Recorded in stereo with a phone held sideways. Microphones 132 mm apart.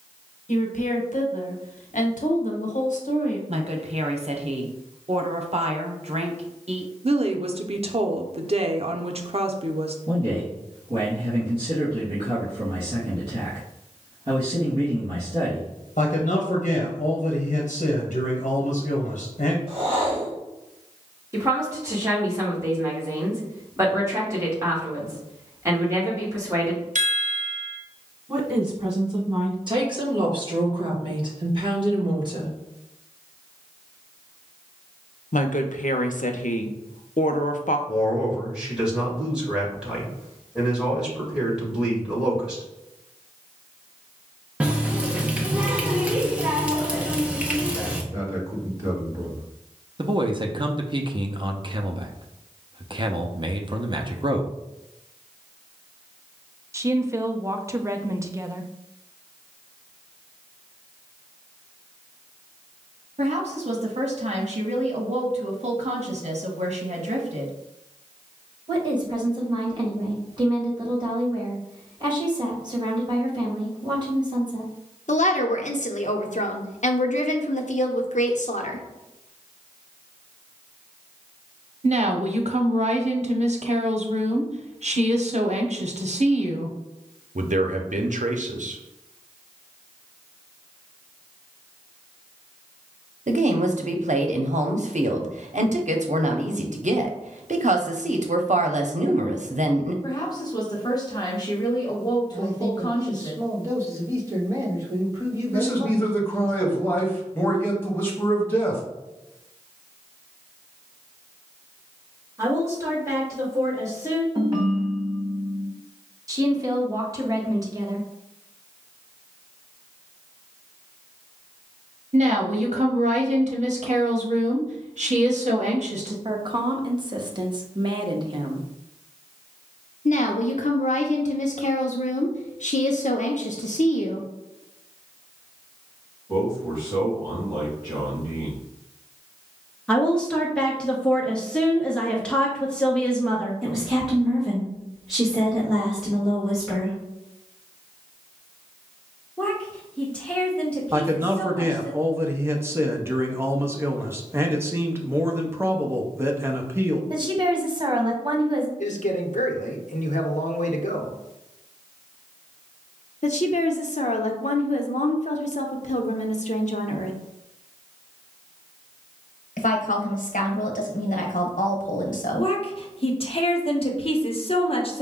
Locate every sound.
0.5 s a woman speaking: 70° left (ahead or behind), 1.0 m
3.5 s a woman speaking: 50° right (ahead or behind), 0.8 m
7.0 s a woman speaking: 50° right (ahead or behind), 0.6 m
10.1 s a man speaking: 45° right (ahead or behind), 2.0 m
16.0 s a man speaking: 65° left (ahead or behind), 1.0 m
19.7 s a whoosh: 45° right (ahead or behind), 1.4 m
21.3 s a woman speaking: 20° right (ahead or behind), 1.6 m
26.9 s a chime: 65° right (ahead or behind), 0.6 m
28.3 s a woman speaking: 20° right (ahead or behind), 0.8 m
29.7 s a woman speaking: 40° right (ahead or behind), 1.4 m
35.3 s a woman speaking: 75° left (ahead or behind), 0.6 m
37.9 s a man speaking: 5° right (ahead or behind), 2 m
44.6 s a running tap: 10° right (ahead or behind), 0.7 m
48.1 s a man speaking: 25° right (ahead or behind), 1.5 m
50.0 s a man speaking: 40° right (ahead or behind), 0.6 m
56.7 s a woman speaking: 25° right (ahead or behind), 0.5 m
63.2 s a woman speaking: 60° right (ahead or behind), 1.2 m
68.7 s a woman speaking: 35° right (ahead or behind), 1.7 m
75.1 s a woman speaking: 65° left (ahead or behind), 0.7 m
81.8 s a woman speaking: 55° right (ahead or behind), 0.7 m
87.3 s a man speaking: 70° right (ahead or behind), 0.7 m
93.3 s a woman speaking: 65° right (ahead or behind), 0.7 m
100.0 s a woman speaking: 30° left (ahead or behind), 0.9 m
102.3 s a man speaking: 25° right (ahead or behind), 1.5 m
105.5 s a man speaking: 15° left (ahead or behind), 1.3 m
112.4 s a woman speaking: 25° right (ahead or behind), 2.0 m
114.3 s a ringtone: 40° right (ahead or behind), 1.1 m
116.3 s a woman speaking: 25° right (ahead or behind), 1.1 m
122.1 s a woman speaking: 60° right (ahead or behind), 1.0 m
126.2 s a woman speaking: 35° right (ahead or behind), 0.8 m
130.1 s a woman speaking: 65° left (ahead or behind), 0.5 m
136.3 s a man speaking: 30° right (ahead or behind), 1.8 m
139.9 s a woman speaking: 5° left (ahead or behind), 0.8 m
143.6 s a woman speaking: centre (ahead or behind), 1.5 m
149.4 s a woman speaking: 10° left (ahead or behind), 1.1 m
150.9 s a man speaking: 20° right (ahead or behind), 0.7 m
157.1 s a woman speaking: 35° right (ahead or behind), 0.9 m
158.8 s a man speaking: 70° left (ahead or behind), 0.8 m
163.2 s a woman speaking: 65° left (ahead or behind), 0.7 m
169.6 s a woman speaking: 80° left, 1.0 m
172.4 s a woman speaking: 45° left (ahead or behind), 0.9 m